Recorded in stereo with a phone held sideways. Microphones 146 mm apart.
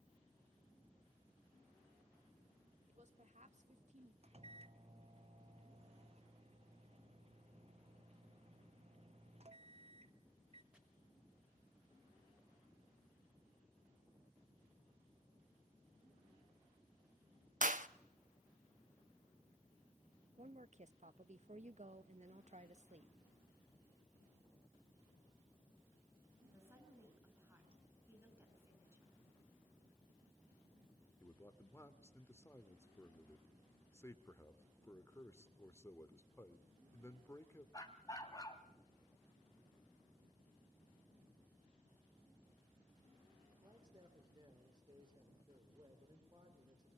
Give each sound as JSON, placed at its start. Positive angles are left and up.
{"t": 2.9, "sound": "a woman speaking", "side_deg": -55, "distance_m": 1.8}
{"t": 4.2, "sound": "a microwave", "side_deg": -45, "distance_m": 0.7}
{"t": 10.7, "sound": "chopping", "side_deg": -5, "distance_m": 2.5}
{"t": 17.6, "sound": "a clap", "side_deg": -65, "distance_m": 0.9}
{"t": 20.4, "sound": "a woman speaking", "side_deg": -55, "distance_m": 0.6}
{"t": 26.4, "sound": "a woman speaking", "side_deg": -20, "distance_m": 6.5}
{"t": 31.2, "sound": "a man speaking", "side_deg": 20, "distance_m": 2.0}
{"t": 37.7, "sound": "a dog barking", "side_deg": 25, "distance_m": 2.5}
{"t": 43.6, "sound": "a man speaking", "side_deg": -30, "distance_m": 3.0}